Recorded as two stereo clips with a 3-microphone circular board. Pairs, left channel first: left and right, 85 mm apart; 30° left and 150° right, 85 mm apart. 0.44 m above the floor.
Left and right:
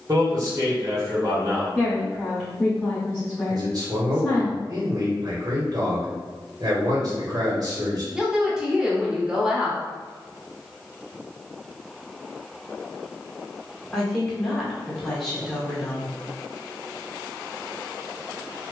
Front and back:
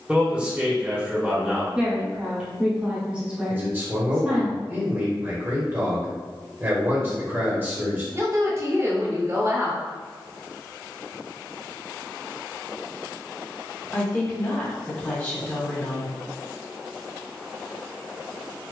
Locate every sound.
0.1 s a man speaking: 80° right, 1.6 m
1.8 s a woman speaking: 155° left, 1.1 m
3.5 s a man speaking: 95° right, 1.6 m
8.2 s a woman speaking: 165° right, 0.9 m
13.9 s a woman speaking: straight ahead, 1.0 m